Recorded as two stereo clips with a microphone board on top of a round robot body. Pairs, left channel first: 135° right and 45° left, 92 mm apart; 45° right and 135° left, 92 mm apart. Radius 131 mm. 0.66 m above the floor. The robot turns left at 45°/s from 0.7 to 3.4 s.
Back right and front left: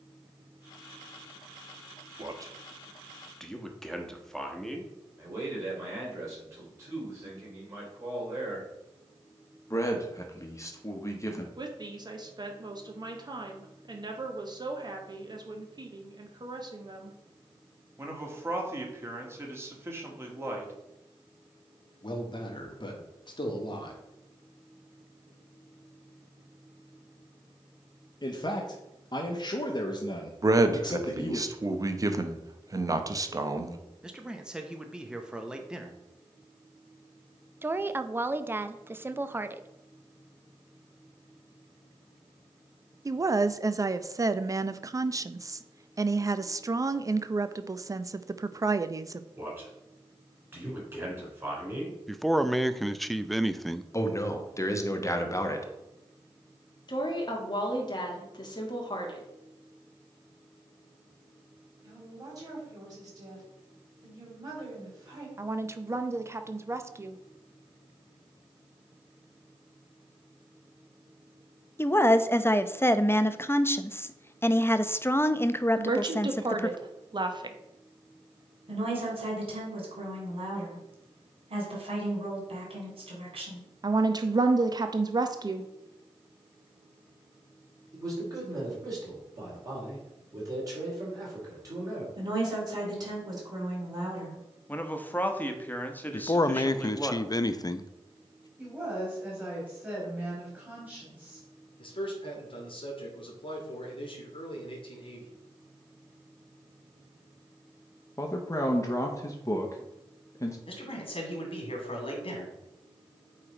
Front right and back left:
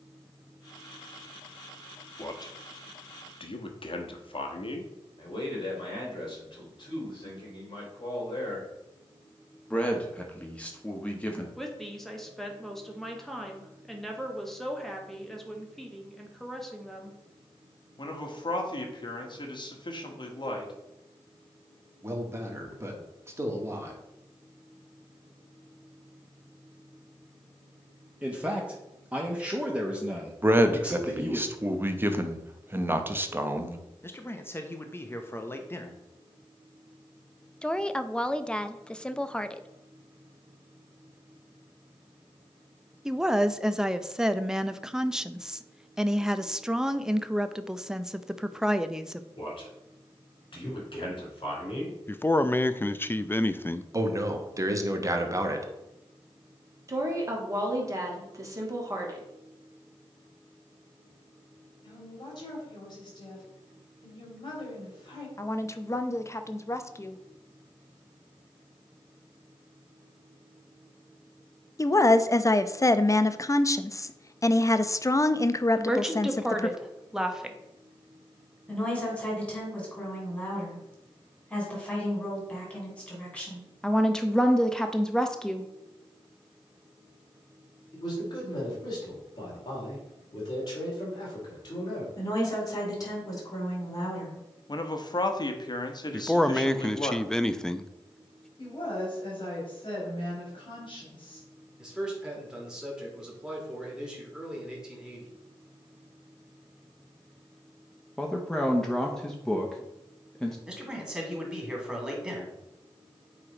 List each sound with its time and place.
2.2 s a man speaking: 5° left, 1.1 m; by 4.9 s 50° right, 1.1 m
5.2 s a man speaking: 10° right, 3.5 m
9.7 s a man speaking: 110° right, 1.3 m
11.6 s a woman speaking: 40° left, 1.6 m
18.0 s a man speaking: 15° right, 1.6 m
22.0 s a man speaking: 165° right, 1.5 m
28.2 s a man speaking: 155° right, 1.0 m
30.4 s a man speaking: 75° left, 0.9 m
34.0 s a man speaking: 25° right, 0.9 m
37.6 s a woman speaking: 20° left, 0.6 m
43.0 s a woman speaking: 55° left, 0.5 m
49.4 s a man speaking: 20° right, 4 m
52.1 s a man speaking: 50° right, 0.5 m
53.9 s a man speaking: 175° left, 1.1 m
56.9 s a woman speaking: 175° right, 1.3 m
61.8 s a woman speaking: 5° right, 3 m
65.4 s a woman speaking: straight ahead, 0.7 m
71.8 s a woman speaking: 80° right, 0.6 m
75.8 s a woman speaking: 50° left, 1.0 m
78.7 s a woman speaking: 30° left, 3 m
83.8 s a woman speaking: 35° left, 0.6 m
87.9 s a man speaking: 5° right, 2.5 m
92.2 s a woman speaking: straight ahead, 3 m
94.7 s a man speaking: 70° right, 1.1 m
96.1 s a man speaking: 125° right, 0.5 m
98.6 s a woman speaking: 25° right, 2.5 m
101.8 s a man speaking: 145° right, 1.7 m
108.2 s a man speaking: 125° right, 1.0 m
110.7 s a man speaking: 145° right, 2 m